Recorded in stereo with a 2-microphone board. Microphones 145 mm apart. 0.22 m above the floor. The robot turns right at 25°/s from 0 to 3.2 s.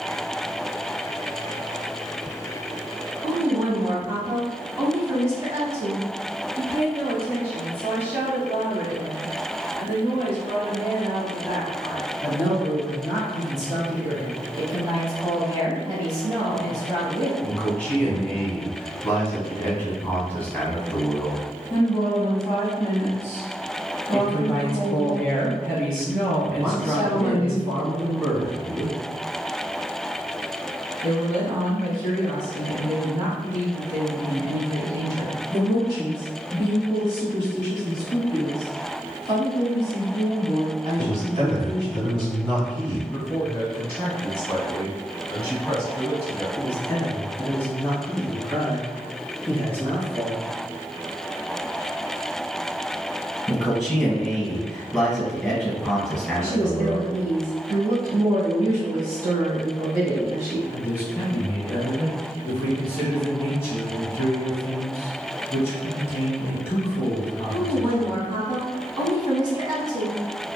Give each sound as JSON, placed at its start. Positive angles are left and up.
{"t": 3.2, "sound": "a woman speaking", "side_deg": -20, "distance_m": 1.2}
{"t": 6.6, "sound": "a woman speaking", "side_deg": -15, "distance_m": 1.7}
{"t": 12.2, "sound": "a man speaking", "side_deg": -5, "distance_m": 1.0}
{"t": 14.6, "sound": "a woman speaking", "side_deg": -30, "distance_m": 1.2}
{"t": 17.4, "sound": "a man speaking", "side_deg": 10, "distance_m": 1.4}
{"t": 21.7, "sound": "a woman speaking", "side_deg": 15, "distance_m": 2.0}
{"t": 24.1, "sound": "a woman speaking", "side_deg": 0, "distance_m": 2.0}
{"t": 26.6, "sound": "a man speaking", "side_deg": -20, "distance_m": 1.8}
{"t": 31.0, "sound": "a woman speaking", "side_deg": -25, "distance_m": 1.3}
{"t": 35.5, "sound": "a woman speaking", "side_deg": -30, "distance_m": 1.7}
{"t": 41.0, "sound": "a man speaking", "side_deg": -35, "distance_m": 1.7}
{"t": 43.1, "sound": "a man speaking", "side_deg": 15, "distance_m": 1.1}
{"t": 46.6, "sound": "a man speaking", "side_deg": 15, "distance_m": 1.7}
{"t": 53.5, "sound": "a man speaking", "side_deg": 0, "distance_m": 1.8}
{"t": 56.4, "sound": "a woman speaking", "side_deg": -25, "distance_m": 1.1}
{"t": 60.7, "sound": "a man speaking", "side_deg": 20, "distance_m": 1.7}
{"t": 67.5, "sound": "a woman speaking", "side_deg": -30, "distance_m": 1.5}